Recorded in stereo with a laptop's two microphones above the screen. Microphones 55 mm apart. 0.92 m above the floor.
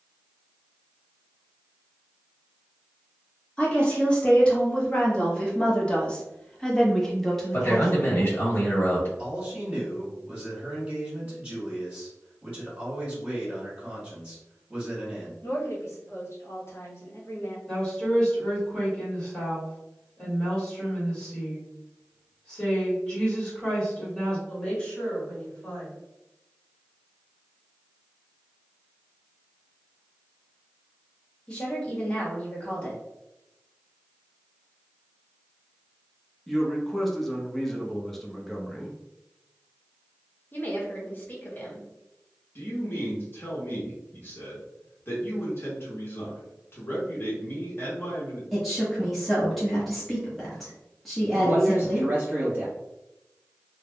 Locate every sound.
3.6 s a woman speaking: 20° left (ahead or behind), 2.0 m; by 8.2 s 5° right (ahead or behind), 0.8 m
7.5 s a man speaking: 50° left (ahead or behind), 1.3 m
9.2 s a man speaking: 25° right (ahead or behind), 1.1 m
15.4 s a woman speaking: 50° left (ahead or behind), 0.9 m
17.7 s a woman speaking: 15° left (ahead or behind), 1.5 m
24.5 s a woman speaking: 15° left (ahead or behind), 2.0 m
31.5 s a woman speaking: 20° left (ahead or behind), 1.4 m
36.5 s a man speaking: 5° left (ahead or behind), 0.8 m
40.5 s a woman speaking: 35° left (ahead or behind), 1.1 m
42.5 s a man speaking: 40° left (ahead or behind), 1.0 m
48.5 s a woman speaking: centre (ahead or behind), 0.8 m
51.4 s a man speaking: 35° right (ahead or behind), 1.5 m